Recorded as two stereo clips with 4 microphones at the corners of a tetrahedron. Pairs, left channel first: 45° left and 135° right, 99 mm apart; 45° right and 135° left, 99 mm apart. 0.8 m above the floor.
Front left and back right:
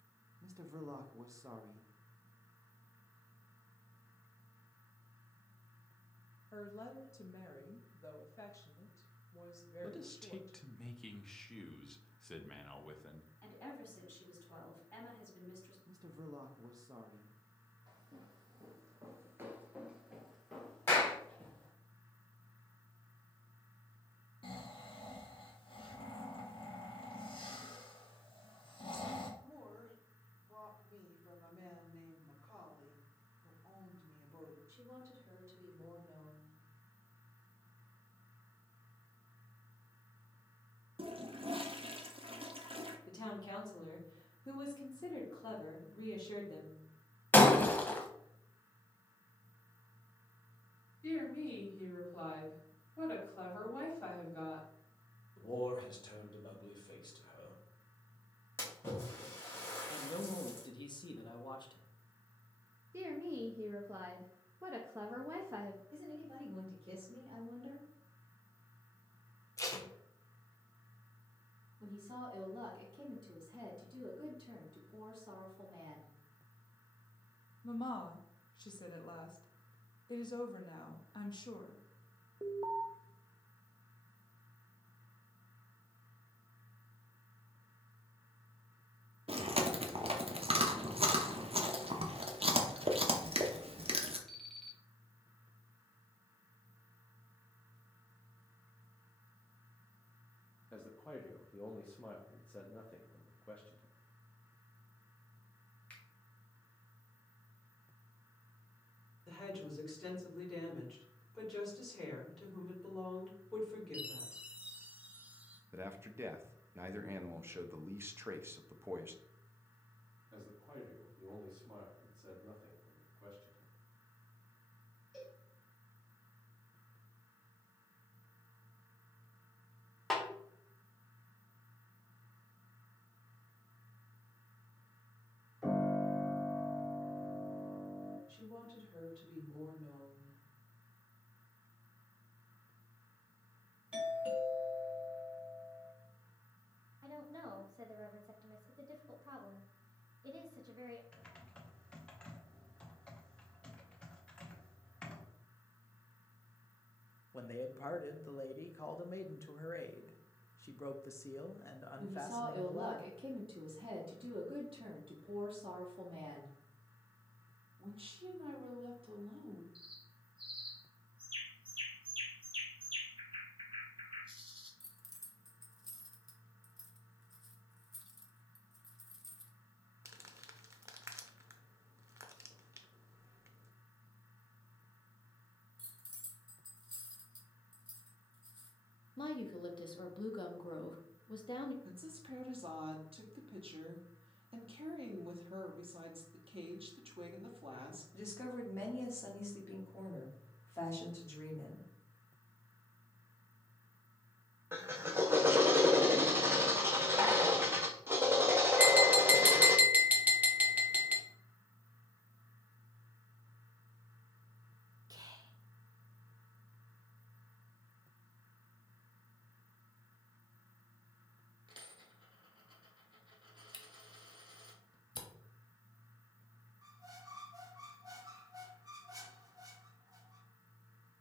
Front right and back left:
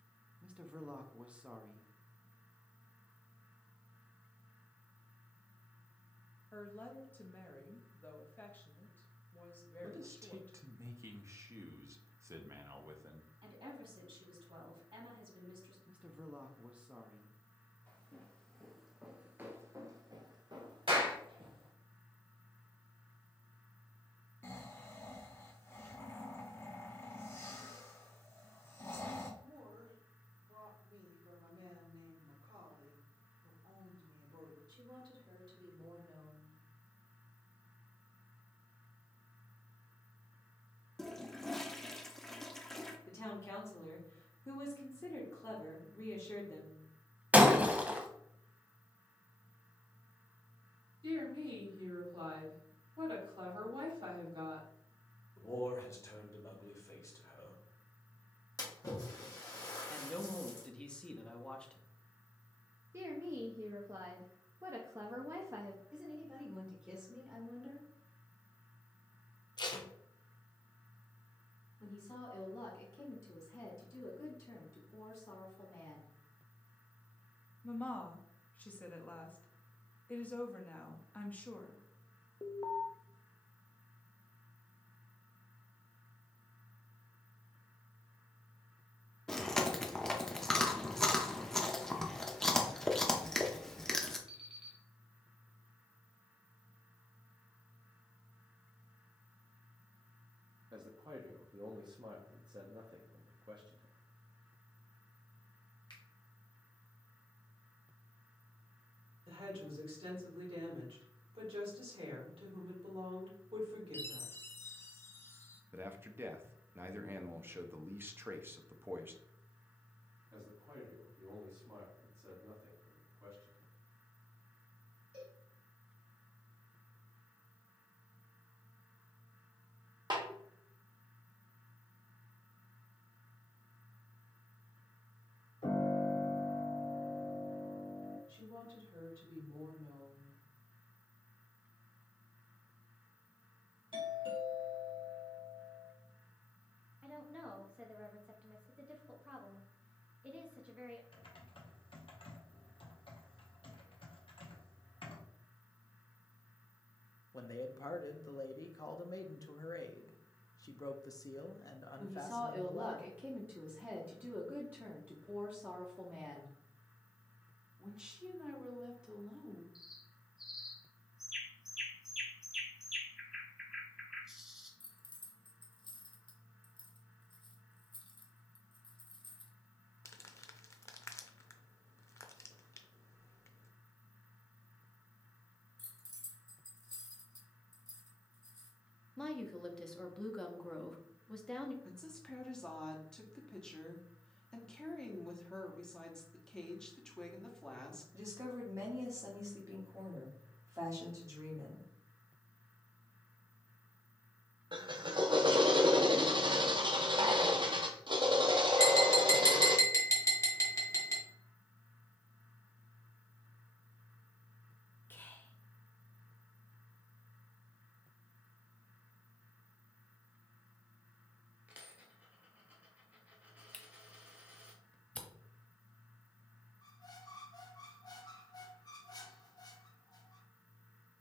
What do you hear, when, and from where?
0.4 s a man speaking: 155° right, 0.6 m
6.5 s a woman speaking: 10° left, 0.7 m
9.8 s a man speaking: 125° left, 0.6 m
13.4 s a woman speaking: 115° left, 2.5 m
15.9 s a man speaking: 155° right, 0.5 m
17.9 s footsteps: 110° right, 1.2 m; by 21.7 s 115° left, 1.6 m
20.9 s a clap: 115° left, 2.5 m
24.4 s snoring: 15° left, 0.9 m
29.4 s a woman speaking: 130° left, 2.5 m
34.7 s a woman speaking: 170° left, 2 m
41.0 s a toilet flushing: 130° right, 0.6 m
43.1 s a woman speaking: 10° left, 1.2 m
47.3 s breaking glass: 85° left, 0.6 m
51.0 s a woman speaking: 115° left, 2.5 m
55.4 s a man speaking: 10° left, 1.2 m
58.6 s a splash: 10° right, 1.4 m
59.9 s a man speaking: 30° left, 0.8 m
62.9 s a woman speaking: straight behind, 0.5 m
65.9 s a woman speaking: 150° right, 1.2 m
69.6 s tape being pulled: 5° right, 0.7 m
71.8 s a woman speaking: 95° right, 1.8 m
77.6 s a woman speaking: 25° left, 0.8 m
82.4 s an alarm: 95° right, 0.5 m
89.3 s chewing: 130° right, 0.7 m
94.3 s an alarm clock: 135° left, 1.3 m
100.7 s a man speaking: 120° left, 0.6 m
105.9 s a finger snap: 30° right, 1.3 m
109.3 s a woman speaking: 135° left, 2.5 m
113.9 s a chime: 80° right, 0.5 m
115.7 s a man speaking: straight behind, 0.5 m
120.3 s a man speaking: 170° right, 1.8 m
125.1 s a cowbell: 140° left, 2.5 m
130.1 s a snare drum: 130° left, 1.1 m
135.6 s a piano: 45° right, 1.5 m
138.3 s a woman speaking: 145° left, 2 m
143.9 s a doorbell: 150° left, 2 m
147.0 s a woman speaking: 155° right, 1.0 m
151.1 s typing on a keyboard: 35° right, 0.8 m
157.3 s a man speaking: 10° right, 0.5 m
162.0 s a woman speaking: 155° right, 1.1 m
167.8 s a woman speaking: 145° right, 1.2 m
169.8 s a bird: 140° right, 1.1 m
174.8 s keys jangling: 50° right, 0.8 m
180.1 s crumpling: 90° right, 0.5 m
185.8 s keys jangling: 175° right, 1.5 m
189.2 s a woman speaking: 35° left, 0.8 m
191.8 s a woman speaking: 125° right, 1.0 m
198.1 s a woman speaking: 95° left, 1.3 m
204.7 s a drill: 160° left, 0.6 m
208.8 s tapping: 70° right, 1.1 m
215.1 s whispering: 100° right, 0.6 m
221.7 s a dropped coin: 155° right, 1.3 m
223.7 s a camera shutter: 30° left, 0.8 m
226.8 s a squeak: 90° right, 0.6 m